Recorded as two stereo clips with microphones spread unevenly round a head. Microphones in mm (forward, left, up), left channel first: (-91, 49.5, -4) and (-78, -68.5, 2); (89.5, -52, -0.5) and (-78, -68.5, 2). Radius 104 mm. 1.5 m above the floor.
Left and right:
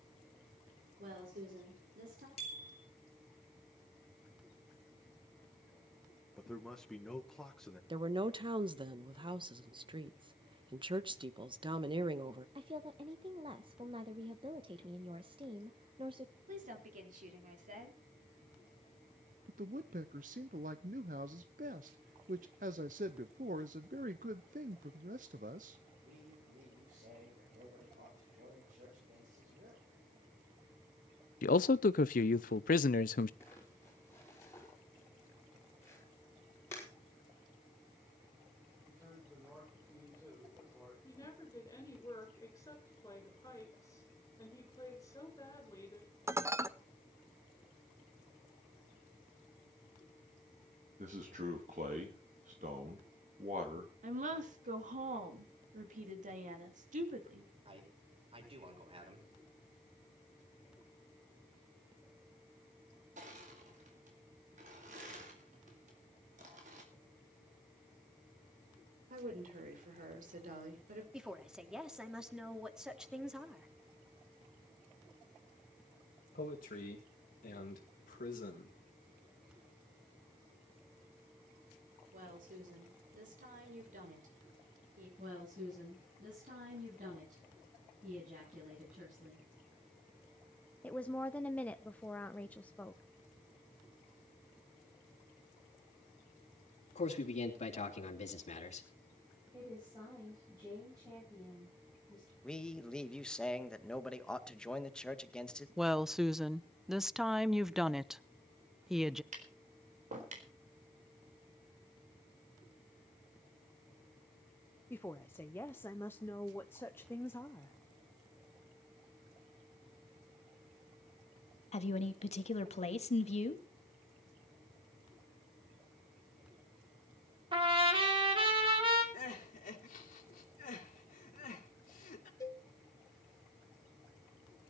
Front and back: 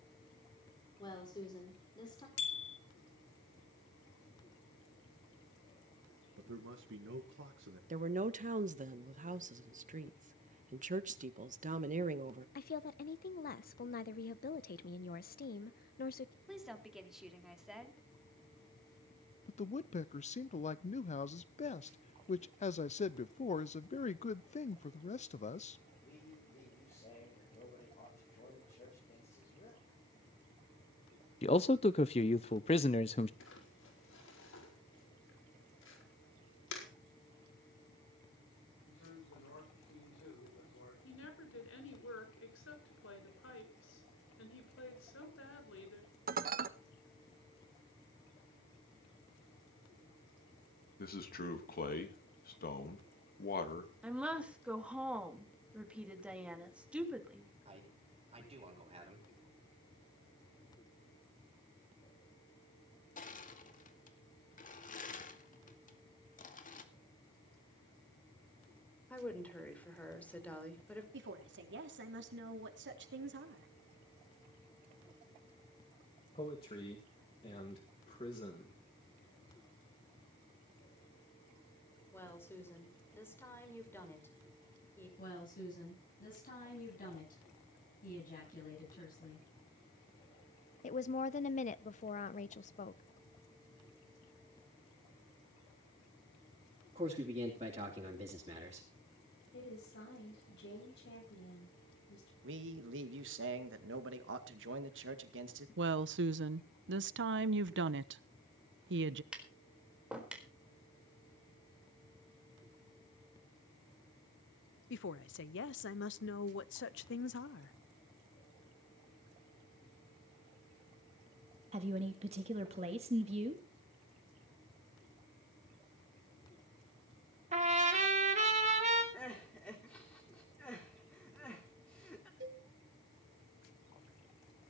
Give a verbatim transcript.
Well, Susan, this time. But there must be no clocks in it. There were no towns then with houses and streets, and church steeples domineering over. I feel that anything less will neither rehabilitate me in your esteem, nor so. Please don't begin shooting, I said. But the woodpeckers seem to like new houses best, which, as I said before, is a very good thing for the rest of us. We, we who sang and nobody ought to join the church against his will. She also took a few youthful prisoners whom He never did any work except play the pipes, and he played so badly that... This is true of clay, stone, water. I must go home, repeated Diana stupidly. I, I do, Uncle Adam. I wouldn't hurry for her, said Dolly, but if... Before I say yes, I must know what such things are. Poetry and prison. Well, Susan, this time you've done it. He... Well, Susan, this time you've done it, he ejaculated tersely. It was more than a minute before Aunt Rachel spoke. Of course, we began by talking on business matters. It is signed J. Champion. We leave you saying that nobody ought to join the church against it. Well, Susan, this time you've done it. He ej... Before I say yes, I must know what such things are. Have you any particular place in view?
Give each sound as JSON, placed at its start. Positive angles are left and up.
{"t": 1.0, "sound": "a woman speaking", "azimuth_deg": -60, "distance_m": 5.0}
{"t": 2.4, "sound": "a bicycle bell", "azimuth_deg": 35, "distance_m": 2.0}
{"t": 6.4, "sound": "a man speaking", "azimuth_deg": 180, "distance_m": 1.9}
{"t": 7.9, "sound": "a woman speaking", "azimuth_deg": -130, "distance_m": 1.3}
{"t": 12.6, "sound": "a woman speaking", "azimuth_deg": -25, "distance_m": 0.9}
{"t": 16.5, "sound": "a woman speaking", "azimuth_deg": -90, "distance_m": 3.5}
{"t": 19.5, "sound": "a man speaking", "azimuth_deg": -45, "distance_m": 0.6}
{"t": 26.0, "sound": "a man speaking", "azimuth_deg": -40, "distance_m": 8.0}
{"t": 31.4, "sound": "a man speaking", "azimuth_deg": 70, "distance_m": 0.5}
{"t": 33.4, "sound": "crumpling", "azimuth_deg": 15, "distance_m": 5.0}
{"t": 38.9, "sound": "a man speaking", "azimuth_deg": 5, "distance_m": 8.5}
{"t": 41.0, "sound": "a woman speaking", "azimuth_deg": 20, "distance_m": 6.0}
{"t": 46.3, "sound": "dishes clattering", "azimuth_deg": -150, "distance_m": 1.1}
{"t": 51.0, "sound": "a man speaking", "azimuth_deg": -25, "distance_m": 2.5}
{"t": 54.0, "sound": "a woman speaking", "azimuth_deg": -90, "distance_m": 3.0}
{"t": 57.6, "sound": "a man speaking", "azimuth_deg": -120, "distance_m": 7.5}
{"t": 63.2, "sound": "crushing", "azimuth_deg": -35, "distance_m": 2.0}
{"t": 69.1, "sound": "a woman speaking", "azimuth_deg": -75, "distance_m": 4.5}
{"t": 71.1, "sound": "a woman speaking", "azimuth_deg": -170, "distance_m": 3.0}
{"t": 76.3, "sound": "a man speaking", "azimuth_deg": 70, "distance_m": 2.0}
{"t": 82.1, "sound": "a woman speaking", "azimuth_deg": -70, "distance_m": 5.5}
{"t": 85.2, "sound": "a woman speaking", "azimuth_deg": -30, "distance_m": 9.5}
{"t": 90.8, "sound": "a woman speaking", "azimuth_deg": 15, "distance_m": 0.5}
{"t": 97.0, "sound": "a man speaking", "azimuth_deg": 120, "distance_m": 3.0}
{"t": 99.5, "sound": "a woman speaking", "azimuth_deg": -10, "distance_m": 9.5}
{"t": 102.4, "sound": "a man speaking", "azimuth_deg": 180, "distance_m": 2.0}
{"t": 105.8, "sound": "a woman speaking", "azimuth_deg": -170, "distance_m": 0.9}
{"t": 109.3, "sound": "tapping", "azimuth_deg": -90, "distance_m": 4.0}
{"t": 114.9, "sound": "a woman speaking", "azimuth_deg": 20, "distance_m": 0.7}
{"t": 121.7, "sound": "a woman speaking", "azimuth_deg": 125, "distance_m": 1.8}
{"t": 127.5, "sound": "a trumpet", "azimuth_deg": -125, "distance_m": 3.5}
{"t": 129.1, "sound": "crying", "azimuth_deg": 90, "distance_m": 2.5}
{"t": 132.4, "sound": "a cowbell", "azimuth_deg": 155, "distance_m": 3.0}